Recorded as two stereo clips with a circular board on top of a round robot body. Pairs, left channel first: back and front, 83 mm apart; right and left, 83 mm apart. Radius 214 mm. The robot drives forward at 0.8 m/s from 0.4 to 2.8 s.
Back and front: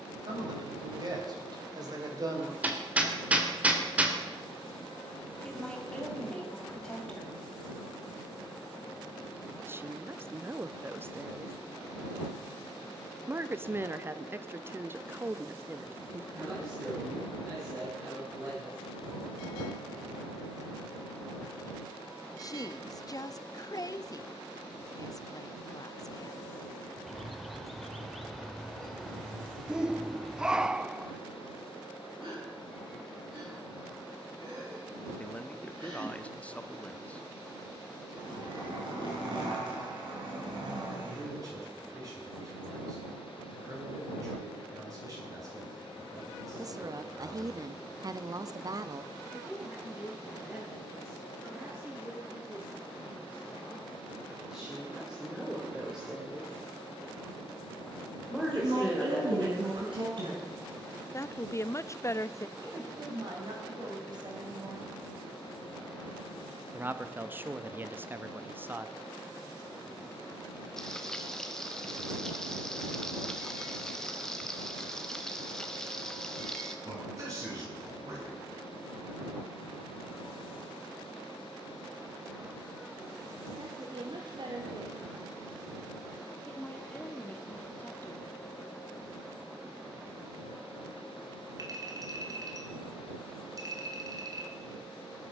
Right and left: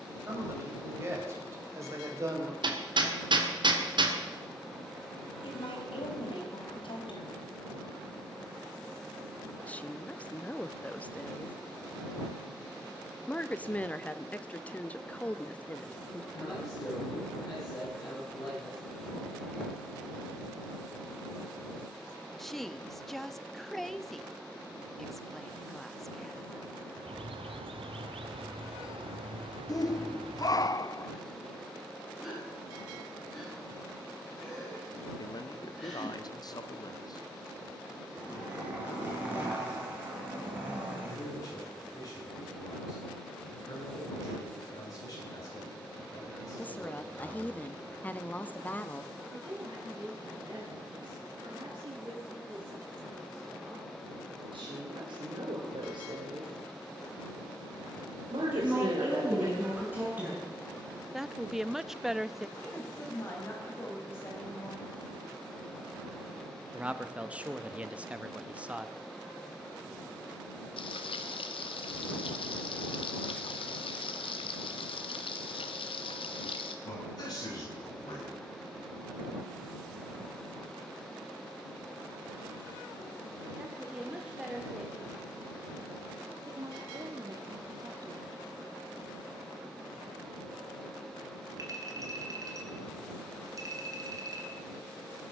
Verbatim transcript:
Some of them you forget, as they have done. It might alienate the protector. She must know of those days. Margaret's manner had an extra tinge of coldness in it. "Can I serve you?" I said, out of politeness. "She's just crazy," explained Glasscat. Finland with good eyes and supple lips. Sisera, a heathen, having lost a battle. She must know of those days. Margaret might alienate your protector. That will be a much better thing. The robber felt sure that he had discovered what he sought. But this is great. That would be a much better thing. It might alienate your protector.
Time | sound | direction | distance
0.2 | a man speaking | 30° left | 5 m
2.6 | hammering | 70° left | 2.5 m
5.4 | a woman speaking | 95° right | 4 m
9.6 | a woman speaking | 35° right | 1.0 m
16.3 | a man speaking | 50° right | 9.5 m
22.4 | a woman speaking | 175° right | 1.0 m
27.0 | a bird | 90° left | 0.6 m
29.7 | a shout | 80° right | 0.9 m
32.2 | a gasp | 5° right | 7.5 m
35.2 | a man speaking | 110° right | 1.2 m
38.1 | a zipper | 20° left | 5.5 m
41.0 | a man speaking | 45° right | 9 m
46.6 | a woman speaking | 25° right | 0.9 m
49.3 | a woman speaking | 65° left | 8 m
54.4 | a woman speaking | 80° left | 3 m
58.5 | a woman speaking | 20° left | 7.5 m
61.1 | a woman speaking | 170° left | 0.7 m
62.6 | a woman speaking | 30° right | 5 m
66.7 | a man speaking | 35° left | 1.2 m
70.8 | frying | 95° right | 0.8 m
76.8 | a man speaking | 50° right | 8 m
83.6 | a woman speaking | 10° left | 2 m
86.5 | a woman speaking | 115° left | 2 m
91.6 | a clink | 45° left | 2.5 m